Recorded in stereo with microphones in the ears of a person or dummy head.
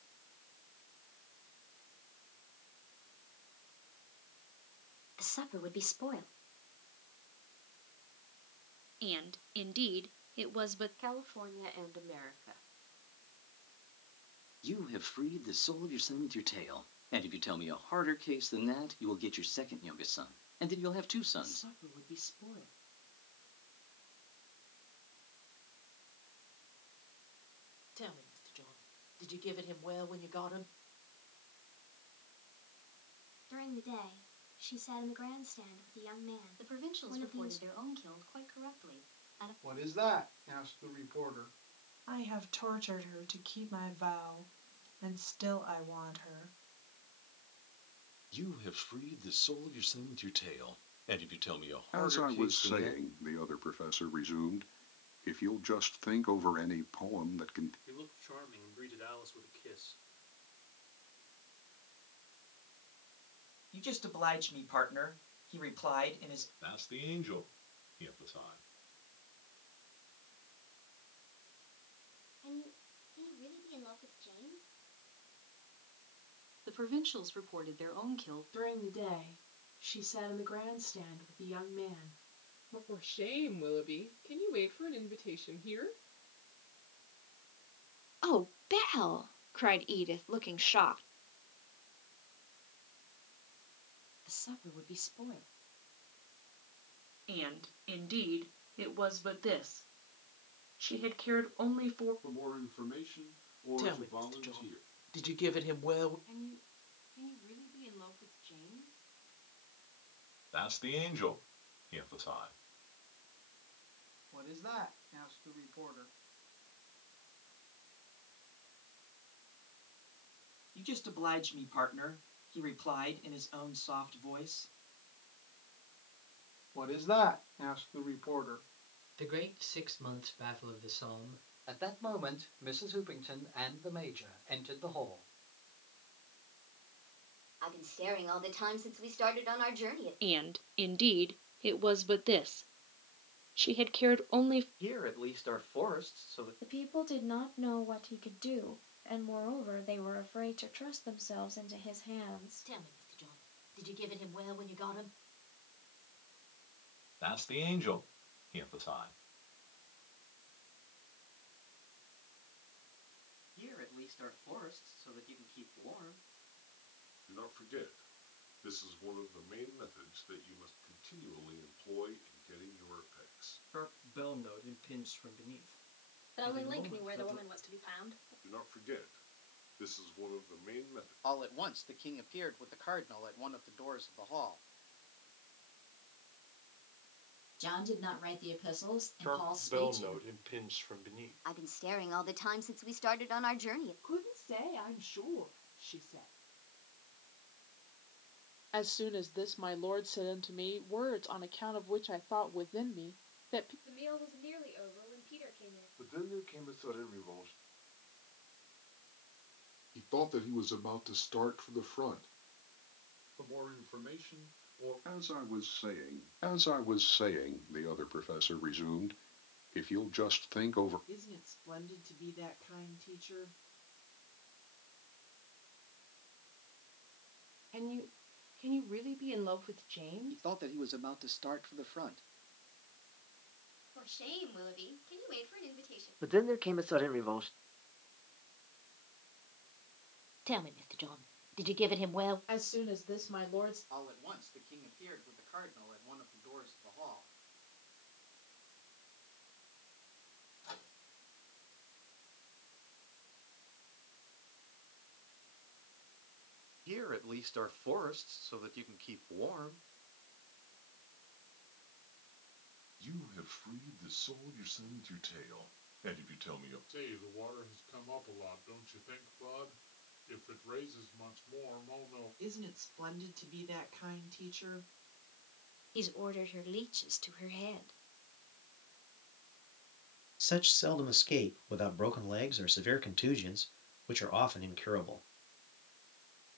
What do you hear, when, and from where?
5.2 s a woman speaking: 60° left (ahead or behind), 1.3 m
9.0 s a woman speaking: 65° right (ahead or behind), 0.5 m
11.0 s a woman speaking: 55° right (ahead or behind), 1.0 m
14.6 s a man speaking: 65° left (ahead or behind), 0.8 m
21.4 s a woman speaking: 90° left, 4 m
28.0 s a woman speaking: 70° left (ahead or behind), 1.9 m
33.5 s a woman speaking: 80° left, 2 m
36.6 s a woman speaking: 80° right, 1.4 m
39.6 s a man speaking: 45° right (ahead or behind), 2 m
42.1 s a woman speaking: 80° right, 1.3 m
48.3 s a man speaking: 65° left (ahead or behind), 1.0 m
51.9 s a man speaking: 60° left (ahead or behind), 0.6 m
57.9 s a man speaking: 65° left (ahead or behind), 4 m
63.7 s a man speaking: 60° left (ahead or behind), 2.0 m
66.6 s a man speaking: 85° left, 3.5 m
72.4 s a woman speaking: 85° left, 5 m
76.7 s a woman speaking: 75° right (ahead or behind), 1.0 m
78.5 s a woman speaking: 85° left, 4.5 m
82.9 s a woman speaking: 90° left, 4.5 m
88.2 s a woman speaking: 50° left (ahead or behind), 0.6 m
94.2 s a woman speaking: 75° left (ahead or behind), 3 m
97.3 s a woman speaking: 65° right (ahead or behind), 1.5 m
102.2 s a man speaking: 75° left (ahead or behind), 3 m
103.8 s a woman speaking: 55° left (ahead or behind), 1.2 m
106.3 s a woman speaking: 70° left (ahead or behind), 3.5 m
110.5 s a man speaking: 65° left (ahead or behind), 1.4 m
114.3 s a man speaking: 60° right (ahead or behind), 1.6 m
120.8 s a man speaking: 60° left (ahead or behind), 2.5 m
126.8 s a man speaking: 30° left (ahead or behind), 1.7 m
129.2 s a man speaking: 65° right (ahead or behind), 1.8 m
131.7 s a man speaking: 10° right (ahead or behind), 1.7 m
137.6 s a woman speaking: 45° right (ahead or behind), 2 m
140.2 s a woman speaking: 30° right (ahead or behind), 0.5 m
144.8 s a man speaking: 30° left (ahead or behind), 1.6 m
146.6 s a woman speaking: 45° left (ahead or behind), 2 m
152.7 s a woman speaking: 60° left (ahead or behind), 4 m
157.2 s a man speaking: 40° left (ahead or behind), 1.3 m
163.6 s a man speaking: 85° left, 5 m
167.3 s a man speaking: 80° left, 3.5 m
173.7 s a man speaking: 85° left, 3 m
176.4 s a woman speaking: 70° left (ahead or behind), 3.5 m
178.4 s a man speaking: 60° left (ahead or behind), 1.4 m
181.2 s a man speaking: 45° left (ahead or behind), 0.8 m
187.6 s a woman speaking: 80° left, 2.5 m
189.2 s a man speaking: 40° right (ahead or behind), 0.8 m
191.4 s a woman speaking: 65° left (ahead or behind), 0.7 m
194.0 s a woman speaking: 85° left, 4.5 m
198.7 s a woman speaking: 25° left (ahead or behind), 0.6 m
203.8 s a woman speaking: 90° left, 4.5 m
206.0 s a man speaking: 10° left (ahead or behind), 1.7 m
209.9 s a man speaking: 80° left, 1.0 m
213.4 s a man speaking: 75° right (ahead or behind), 1.7 m
215.1 s a man speaking: 45° right (ahead or behind), 0.9 m
216.4 s a man speaking: 45° left (ahead or behind), 0.9 m
221.1 s a woman speaking: 60° left (ahead or behind), 4 m
227.7 s a woman speaking: 40° right (ahead or behind), 1.1 m
230.3 s a man speaking: 40° right (ahead or behind), 0.5 m
233.9 s a woman speaking: 80° left, 4.5 m
236.2 s a man speaking: 5° right (ahead or behind), 0.5 m
240.5 s a woman speaking: 10° right (ahead or behind), 0.7 m
242.5 s a woman speaking: 80° left, 1.3 m
243.9 s a man speaking: 40° right (ahead or behind), 2 m
250.6 s a microwave: 75° left (ahead or behind), 3 m
256.9 s a man speaking: 80° right, 0.8 m
263.0 s a man speaking: 55° right (ahead or behind), 1.2 m
266.9 s a man speaking: 65° left (ahead or behind), 4.5 m
272.4 s a woman speaking: 85° right, 1.7 m
275.9 s a woman speaking: 75° left (ahead or behind), 1.2 m
280.4 s a man speaking: 50° left (ahead or behind), 0.9 m